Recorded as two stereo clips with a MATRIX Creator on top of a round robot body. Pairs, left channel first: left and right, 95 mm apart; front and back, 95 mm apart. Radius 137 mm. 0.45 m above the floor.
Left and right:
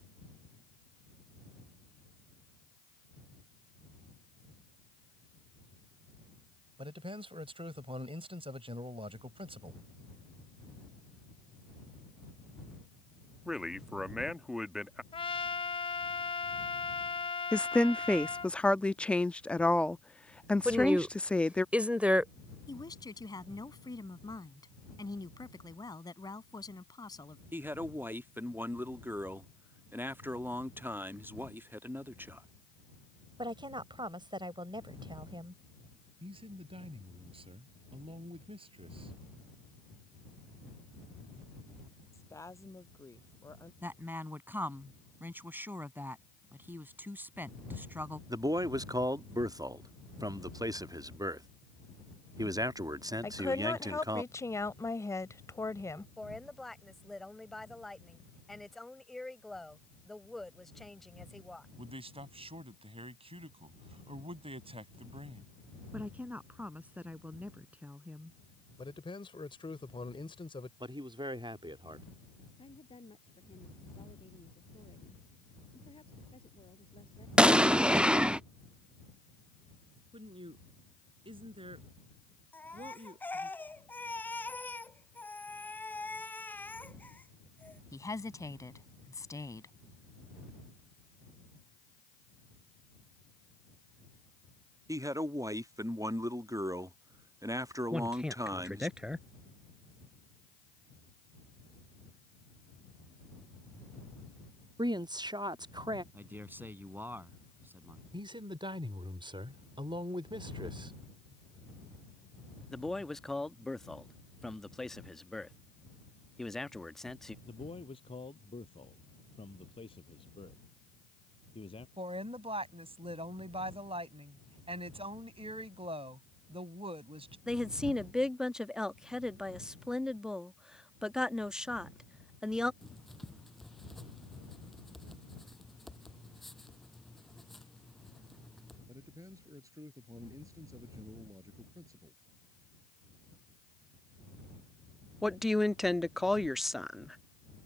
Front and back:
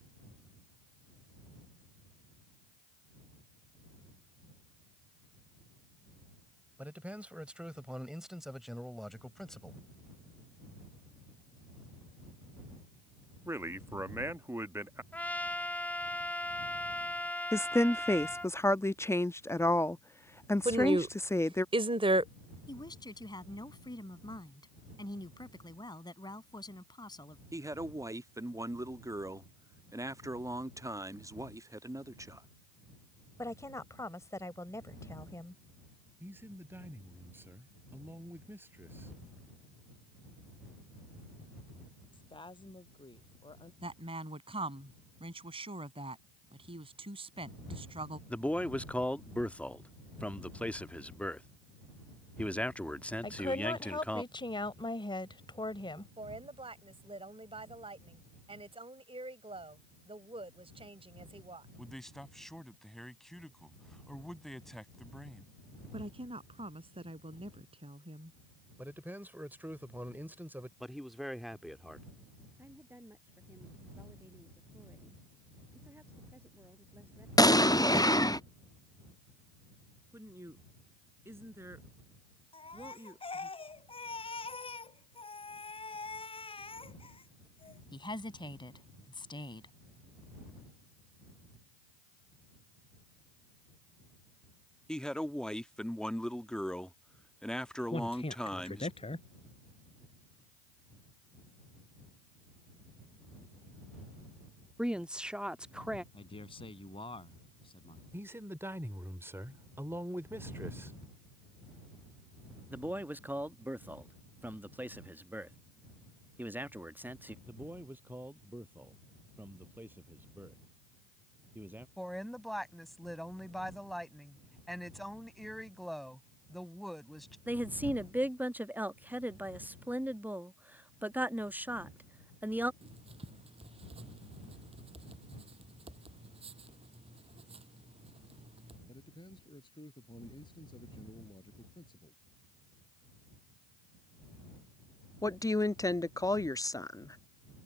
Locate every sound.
6.8 s a man speaking: 105° right; by 9.8 s 80° right
13.4 s a man speaking: 170° right
15.1 s a trumpet: 75° left
17.5 s a woman speaking: 20° left
20.6 s a woman speaking: 170° right
22.7 s a woman speaking: 45° left
27.5 s a man speaking: 150° right
33.4 s a woman speaking: 60° right
36.2 s a man speaking: 110° right
42.1 s a woman speaking: 30° left
43.8 s a woman speaking: 160° right
48.3 s a man speaking: 70° right
53.2 s a woman speaking: 30° left
56.2 s a woman speaking: 175° left
61.8 s a man speaking: 85° right
65.9 s a woman speaking: 165° right
68.8 s a man speaking: 110° left
70.8 s a man speaking: 90° right
72.6 s a woman speaking: 115° left
77.4 s an explosion: 15° right
80.1 s a woman speaking: 115° right
82.5 s a baby crying: 20° left
87.9 s a woman speaking: 35° left
94.9 s a man speaking: 75° right
97.9 s a man speaking: 10° right
104.8 s a woman speaking: 100° right
106.1 s a man speaking: 20° right
108.1 s a man speaking: 115° right
112.7 s a man speaking: 165° left
117.5 s a man speaking: 110° left
122.0 s a woman speaking: 90° right
127.5 s a woman speaking: 160° right
132.8 s writing: 175° left
138.9 s a man speaking: 35° right
145.2 s a woman speaking: 5° right